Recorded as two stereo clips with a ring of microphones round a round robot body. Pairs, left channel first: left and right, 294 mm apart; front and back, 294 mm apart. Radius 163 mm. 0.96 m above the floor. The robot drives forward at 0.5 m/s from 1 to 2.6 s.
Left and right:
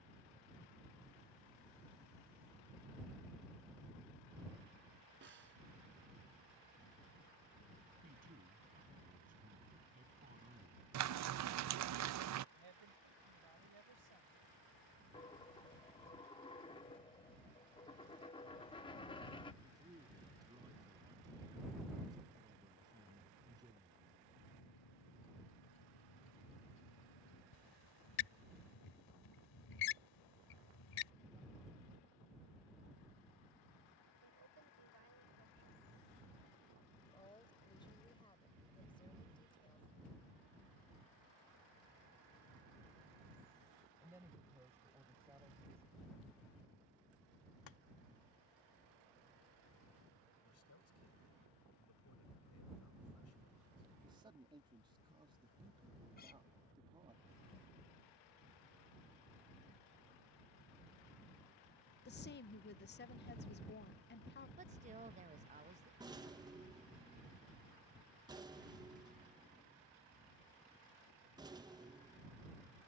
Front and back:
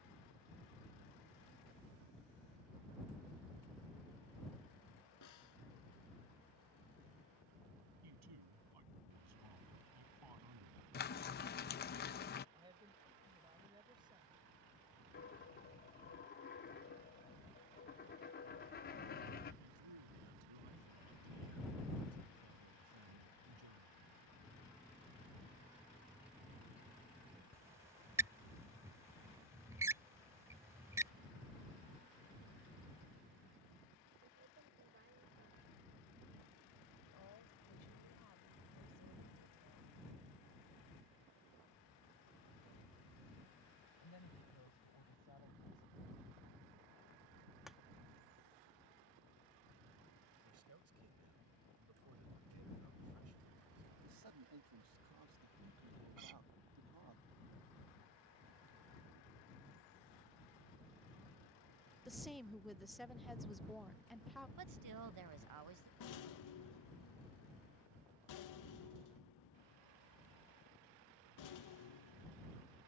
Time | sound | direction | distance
5.2 | a snare drum | 40° right | ?
8.0 | a man speaking | 160° right | ?
10.9 | frying | 60° right | ?
12.6 | a woman speaking | 100° right | ?
15.1 | a dropped coin | 30° left | ?
19.6 | a man speaking | 170° right | ?
24.4 | a microwave | 95° left | ?
27.5 | a squeak | 100° left | ?
34.2 | a woman speaking | 120° right | ?
37.0 | a woman speaking | 15° left | ?
44.0 | a woman speaking | 10° right | ?
47.7 | chopping | 90° left | ?
50.4 | a man speaking | 140° left | ?
54.0 | a man speaking | 165° right | ?
56.2 | a guitar | 155° left | ?
62.0 | a woman speaking | 90° left | ?
64.6 | a woman speaking | 160° right | ?
66.0 | a rattle | 15° right | ?